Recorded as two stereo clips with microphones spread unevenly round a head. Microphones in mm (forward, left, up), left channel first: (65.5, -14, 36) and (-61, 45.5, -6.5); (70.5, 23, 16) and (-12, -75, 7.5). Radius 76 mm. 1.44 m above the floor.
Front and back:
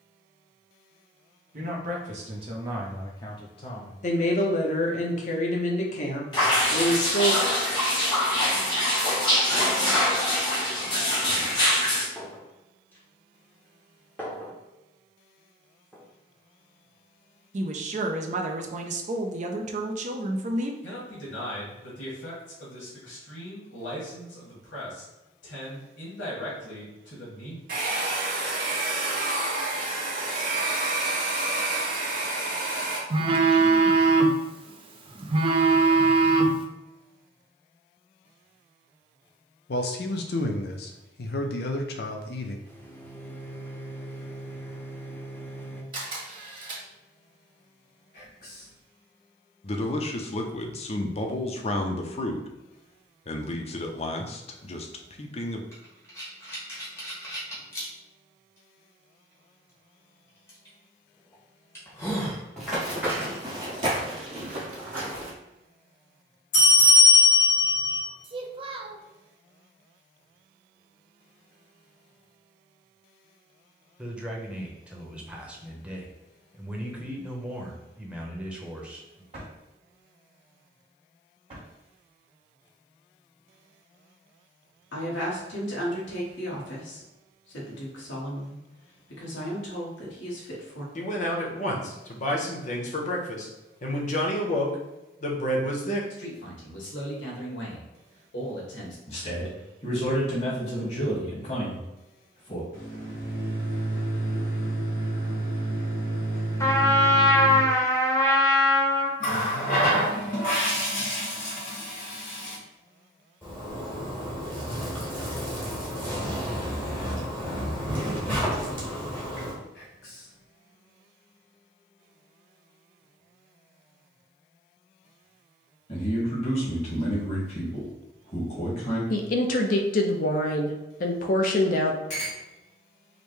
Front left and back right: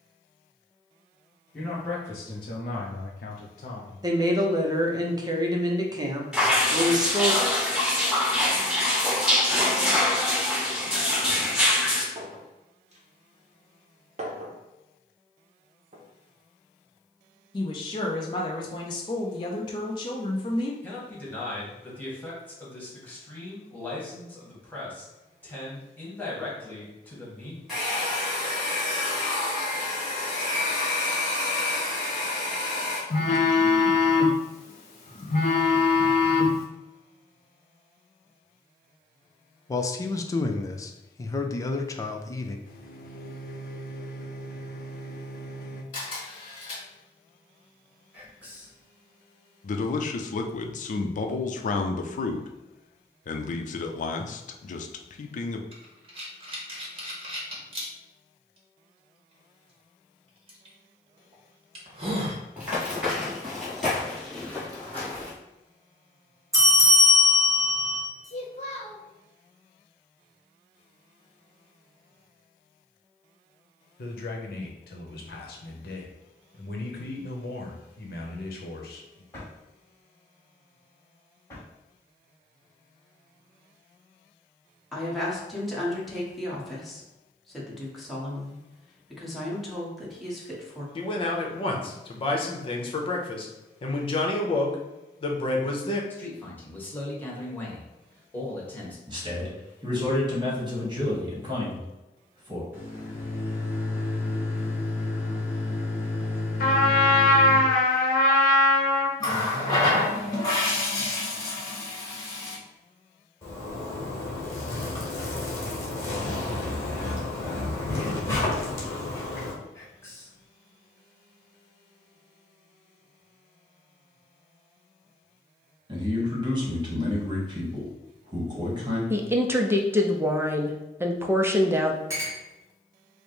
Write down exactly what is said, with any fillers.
Do not breakfast until nine on account of Tom. They made a litter and carried him into camp. Where he still... He was sure his mother was going to scold the other turtle children for leaving. It cannot be denied that the effects of this extreme license of the press tend indirectly to the mean. Whilst he was doing this, he heard the other child eating. The delicious liquid soon bubbles round the fruit and leaves it at last just peeping. The dragon ate till it was past midday, and when he could eat no more, he mounted his horse. I have asked him to undertake the office, said the Duke solemnly, because I am told that he is fit for it. He went out at once to buy some things for breakfast, and when Johnny awoke, the bread was there. Street fighting was slowly gathering way. All attempts. Instead, he resorted to methods of agility and cunning. For and he introduced me to many great people who quite kind. He interdicted wine and portioned out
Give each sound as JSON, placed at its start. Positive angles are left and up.
{"t": 1.5, "sound": "a man speaking", "azimuth_deg": 135, "distance_m": 1.3}
{"t": 4.0, "sound": "a woman speaking", "azimuth_deg": -70, "distance_m": 0.7}
{"t": 6.3, "sound": "dripping", "azimuth_deg": -45, "distance_m": 1.4}
{"t": 12.2, "sound": "a clink", "azimuth_deg": -95, "distance_m": 0.8}
{"t": 17.5, "sound": "a woman speaking", "azimuth_deg": 110, "distance_m": 0.6}
{"t": 20.8, "sound": "a man speaking", "azimuth_deg": -30, "distance_m": 1.9}
{"t": 27.7, "sound": "a hair dryer", "azimuth_deg": 135, "distance_m": 1.7}
{"t": 33.1, "sound": "a phone buzzing", "azimuth_deg": 95, "distance_m": 0.5}
{"t": 39.7, "sound": "a man speaking", "azimuth_deg": -15, "distance_m": 0.6}
{"t": 42.7, "sound": "a microwave", "azimuth_deg": 55, "distance_m": 0.6}
{"t": 45.9, "sound": "a camera shutter", "azimuth_deg": 95, "distance_m": 1.7}
{"t": 48.1, "sound": "whispering", "azimuth_deg": -50, "distance_m": 2.0}
{"t": 49.6, "sound": "a man speaking", "azimuth_deg": 25, "distance_m": 0.6}
{"t": 55.7, "sound": "breathing", "azimuth_deg": -90, "distance_m": 1.0}
{"t": 62.6, "sound": "running footsteps", "azimuth_deg": -55, "distance_m": 1.5}
{"t": 66.5, "sound": "a bell", "azimuth_deg": -65, "distance_m": 1.5}
{"t": 68.2, "sound": "a child speaking", "azimuth_deg": 95, "distance_m": 0.7}
{"t": 74.0, "sound": "a man speaking", "azimuth_deg": 70, "distance_m": 0.9}
{"t": 79.3, "sound": "a drawer", "azimuth_deg": 105, "distance_m": 1.4}
{"t": 84.9, "sound": "a woman speaking", "azimuth_deg": -40, "distance_m": 1.3}
{"t": 91.0, "sound": "a man speaking", "azimuth_deg": 5, "distance_m": 0.9}
{"t": 96.1, "sound": "a man speaking", "azimuth_deg": -30, "distance_m": 1.5}
{"t": 99.1, "sound": "a man speaking", "azimuth_deg": -75, "distance_m": 1.6}
{"t": 102.7, "sound": "a microwave", "azimuth_deg": -55, "distance_m": 1.4}
{"t": 106.6, "sound": "a trumpet", "azimuth_deg": 50, "distance_m": 0.8}
{"t": 109.2, "sound": "a running tap", "azimuth_deg": -10, "distance_m": 1.3}
{"t": 113.4, "sound": "a zipper", "azimuth_deg": 10, "distance_m": 1.3}
{"t": 119.7, "sound": "whispering", "azimuth_deg": -20, "distance_m": 1.6}
{"t": 125.9, "sound": "a man speaking", "azimuth_deg": -75, "distance_m": 1.5}
{"t": 129.1, "sound": "a woman speaking", "azimuth_deg": -65, "distance_m": 0.6}
{"t": 132.1, "sound": "a clink", "azimuth_deg": -60, "distance_m": 1.2}